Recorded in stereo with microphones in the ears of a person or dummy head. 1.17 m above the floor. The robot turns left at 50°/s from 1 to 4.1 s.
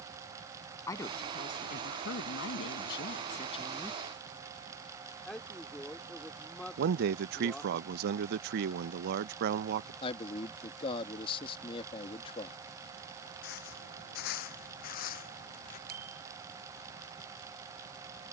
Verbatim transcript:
I don't suppose he ever heard my name yet, said Johnny. One day the tree frog was under the tree when the large brown walking... I believed that God would assist me if I would try.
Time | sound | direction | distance
0.9 | a woman speaking | 160° left | ?
5.2 | a man speaking | 5° left (ahead or behind) | ?
6.8 | a man speaking | 60° right (ahead or behind) | ?
10.0 | a man speaking | 30° left (ahead or behind) | ?
13.4 | footsteps | 65° left (ahead or behind) | ?
15.9 | a bicycle bell | 55° right (ahead or behind) | ?